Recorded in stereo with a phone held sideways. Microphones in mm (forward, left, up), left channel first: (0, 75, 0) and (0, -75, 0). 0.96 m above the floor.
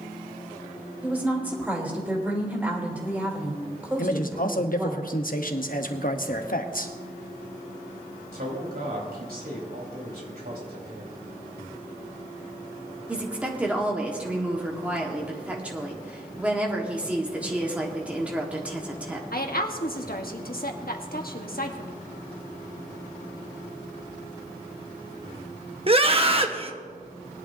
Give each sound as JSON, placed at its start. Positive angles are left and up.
{"t": 1.0, "sound": "a woman speaking", "side_deg": -10, "distance_m": 3.5}
{"t": 4.0, "sound": "a man speaking", "side_deg": 60, "distance_m": 1.1}
{"t": 8.3, "sound": "a man speaking", "side_deg": -75, "distance_m": 4.5}
{"t": 13.1, "sound": "a woman speaking", "side_deg": -10, "distance_m": 1.6}
{"t": 19.3, "sound": "a woman speaking", "side_deg": 70, "distance_m": 1.4}
{"t": 25.9, "sound": "a scream", "side_deg": -35, "distance_m": 1.2}